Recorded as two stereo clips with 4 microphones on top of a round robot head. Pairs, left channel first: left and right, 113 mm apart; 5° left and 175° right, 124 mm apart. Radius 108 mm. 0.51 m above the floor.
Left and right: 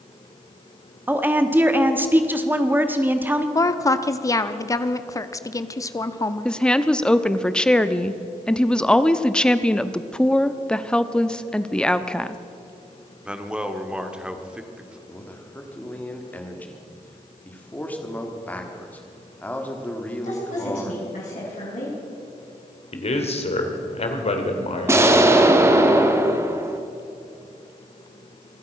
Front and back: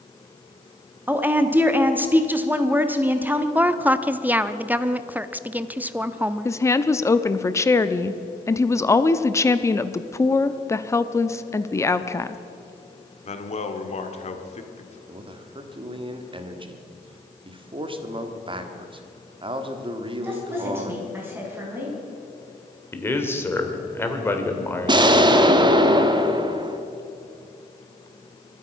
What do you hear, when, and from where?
1.1 s a woman speaking: 130° right, 1.1 m
3.5 s a woman speaking: 115° left, 0.7 m
6.5 s a woman speaking: 20° left, 0.7 m
13.2 s a man speaking: 10° right, 1.5 m
15.1 s a man speaking: 160° left, 1.5 m
20.2 s a woman speaking: 110° left, 5 m
22.9 s a man speaking: 75° left, 2 m
24.9 s an explosion: 145° right, 1.0 m